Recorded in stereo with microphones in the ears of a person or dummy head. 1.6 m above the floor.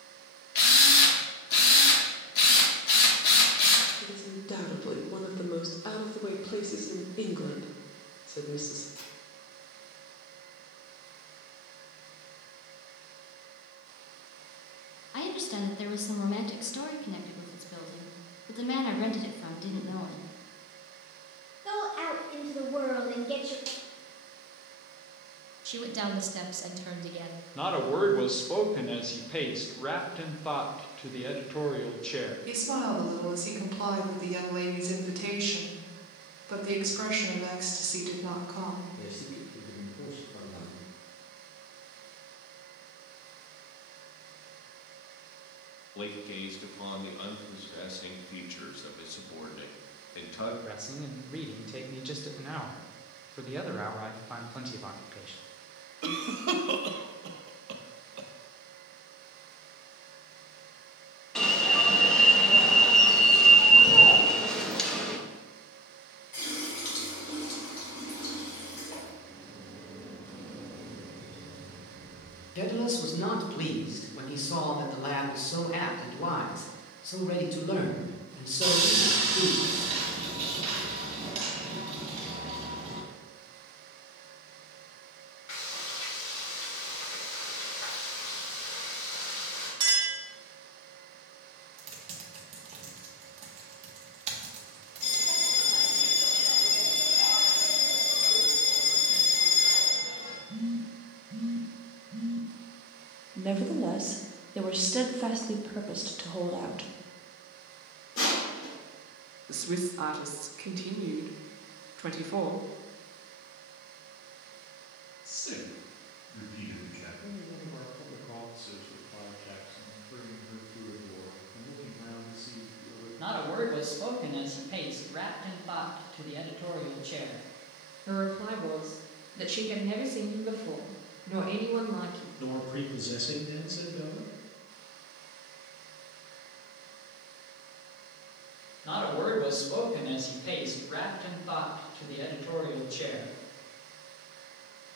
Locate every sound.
0.6 s a drill: 60° left (ahead or behind), 0.9 m
4.0 s a woman speaking: 20° left (ahead or behind), 0.6 m
8.9 s tapping: 80° left, 1.9 m
15.1 s a woman speaking: 70° left (ahead or behind), 0.6 m
21.6 s a woman speaking: 10° right (ahead or behind), 0.6 m
23.7 s a snare drum: 75° right (ahead or behind), 0.8 m
25.6 s a woman speaking: 70° right (ahead or behind), 0.5 m
27.6 s a man speaking: 5° left (ahead or behind), 0.5 m
32.5 s a woman speaking: 55° right (ahead or behind), 0.9 m
39.0 s a man speaking: 50° left (ahead or behind), 0.7 m
46.0 s a man speaking: 85° left, 0.7 m
50.6 s a man speaking: 5° right (ahead or behind), 0.5 m
56.0 s a cough: 65° right (ahead or behind), 0.6 m
61.4 s an alarm: centre (ahead or behind), 0.5 m
66.3 s a running tap: 65° left (ahead or behind), 1.8 m
69.2 s a sliding door: 15° left (ahead or behind), 0.7 m
72.5 s a man speaking: 45° left (ahead or behind), 1.0 m
78.6 s sawing: 40° right (ahead or behind), 1.5 m
85.5 s frying: 75° left (ahead or behind), 1.6 m
89.8 s a clink: 25° right (ahead or behind), 1.0 m
91.8 s typing on a keyboard: 40° right (ahead or behind), 0.7 m
95.0 s a bell: 70° left (ahead or behind), 0.7 m
100.5 s a phone buzzing: 25° right (ahead or behind), 0.7 m
103.3 s a woman speaking: 5° right (ahead or behind), 0.5 m
108.2 s crushing: 75° left (ahead or behind), 1.4 m
109.5 s a woman speaking: 60° right (ahead or behind), 0.5 m
115.2 s a man speaking: 50° left (ahead or behind), 1.5 m
117.2 s a man speaking: 45° left (ahead or behind), 0.5 m
123.2 s a man speaking: 30° right (ahead or behind), 0.8 m
128.1 s a woman speaking: 55° right (ahead or behind), 0.7 m
132.4 s a man speaking: 75° left (ahead or behind), 1.6 m
138.8 s a man speaking: 70° left (ahead or behind), 1.6 m